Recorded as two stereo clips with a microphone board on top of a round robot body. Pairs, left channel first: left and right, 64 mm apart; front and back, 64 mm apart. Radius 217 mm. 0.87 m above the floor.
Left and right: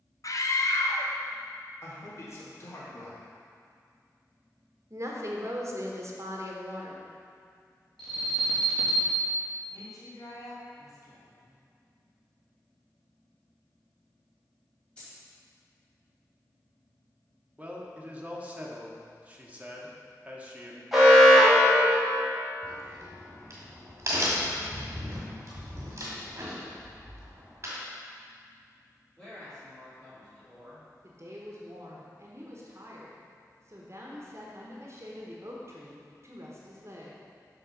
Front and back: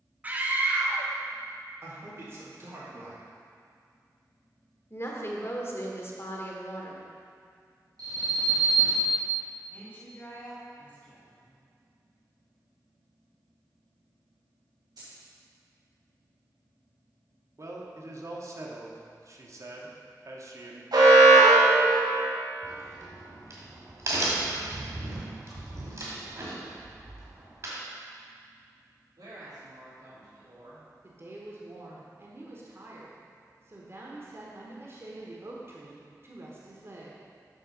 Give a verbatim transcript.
I hope it's a dark one. Nothing grows near this body of water. "Can't you dry up?" asked Jasper. Well, it is all settled, she said, as she... "Where?" asked Nora, going to the door. The day was warm, and he was tired, so down he sat under the shade of the oak tree to rest his leg.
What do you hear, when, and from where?
0.2 s a scream: 115° left, 1.3 m
1.8 s a man speaking: 135° left, 2.5 m
4.9 s a woman speaking: 50° right, 1.3 m
8.0 s an alarm: 165° left, 2.5 m
9.7 s a woman speaking: 60° left, 2.5 m
15.0 s a dropped coin: 165° left, 3 m
17.6 s a man speaking: 155° right, 1.5 m
20.9 s an alarm: 175° right, 1.8 m
22.6 s a crack: 140° right, 1.5 m
29.2 s a woman speaking: 170° left, 3 m
31.0 s a woman speaking: 130° right, 1.2 m